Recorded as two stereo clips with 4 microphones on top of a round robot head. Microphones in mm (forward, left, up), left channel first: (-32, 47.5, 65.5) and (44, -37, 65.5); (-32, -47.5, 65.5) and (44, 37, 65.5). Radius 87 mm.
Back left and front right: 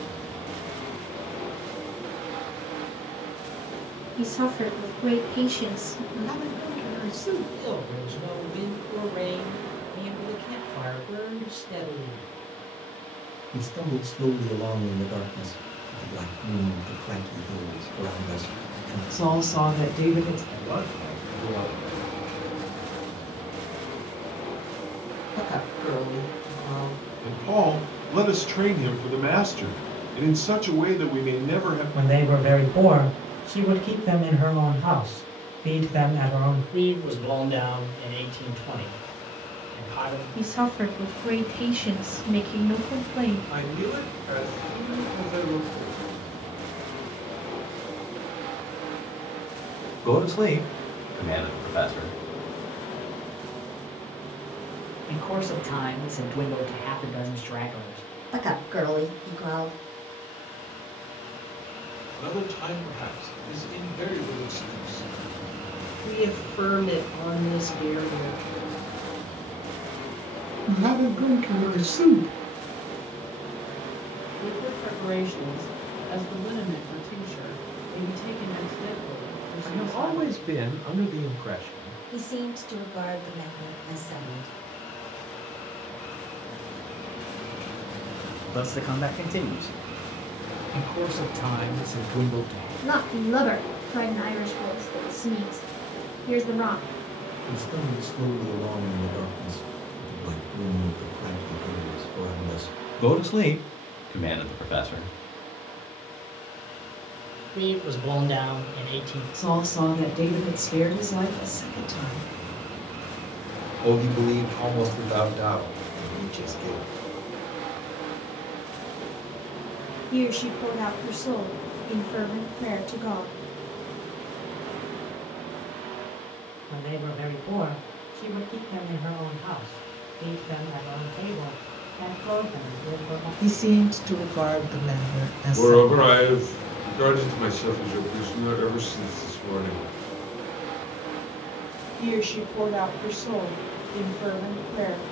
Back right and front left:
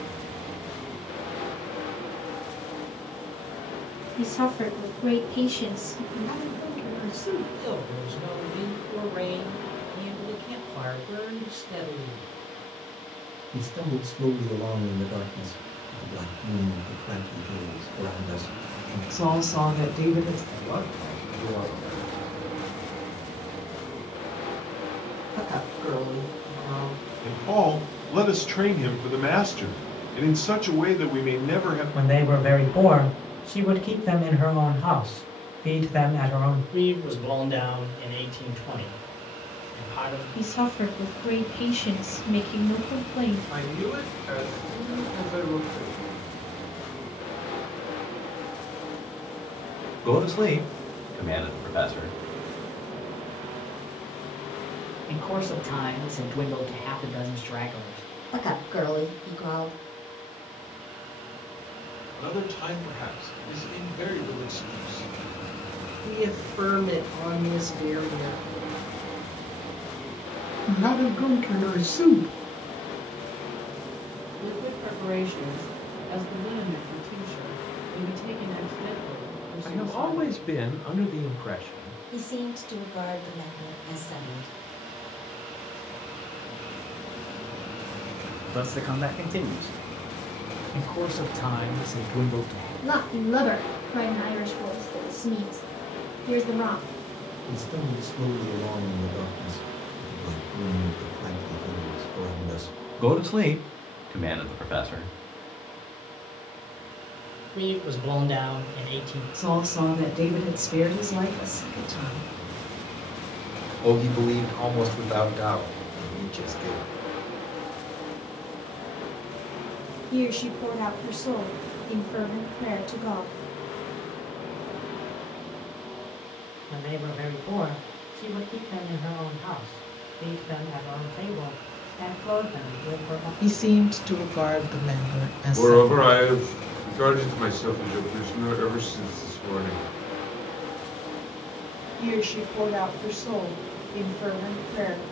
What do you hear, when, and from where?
4.2 s a woman speaking: 80° right, 1.7 m
6.1 s a man speaking: 140° right, 1.0 m
7.6 s a man speaking: straight ahead, 0.9 m
13.5 s a man speaking: 45° left, 1.1 m
19.1 s a woman speaking: 175° left, 1.2 m
20.5 s a man speaking: 95° right, 1.5 m
25.4 s a woman speaking: 90° left, 1.1 m
27.2 s a man speaking: 50° right, 1.4 m
31.9 s a man speaking: 50° right, 1.2 m
36.7 s a man speaking: 75° right, 1.3 m
40.4 s a woman speaking: 125° right, 0.7 m
43.5 s a man speaking: 35° right, 1.2 m
50.0 s a man speaking: 175° right, 1.1 m
55.1 s a man speaking: straight behind, 1.0 m
58.3 s a woman speaking: 105° right, 1.1 m
62.2 s a man speaking: 170° right, 1.3 m
66.0 s a woman speaking: 100° left, 1.0 m
70.7 s a man speaking: 60° right, 0.9 m
74.4 s a woman speaking: 80° left, 1.0 m
79.7 s a man speaking: 60° right, 0.5 m
82.1 s a woman speaking: 95° right, 1.5 m
88.5 s a man speaking: 95° left, 0.6 m
90.7 s a man speaking: 85° right, 0.6 m
92.8 s a woman speaking: 170° right, 1.6 m
97.5 s a man speaking: 10° right, 0.9 m
103.0 s a man speaking: 125° left, 0.6 m
107.5 s a man speaking: 5° left, 0.7 m
109.3 s a woman speaking: 120° left, 1.1 m
113.8 s a man speaking: 55° right, 1.1 m
120.1 s a woman speaking: 170° right, 0.8 m
126.7 s a man speaking: 60° right, 1.2 m
133.4 s a woman speaking: 50° right, 0.6 m
135.5 s a man speaking: 155° left, 0.8 m
142.0 s a woman speaking: 20° right, 1.0 m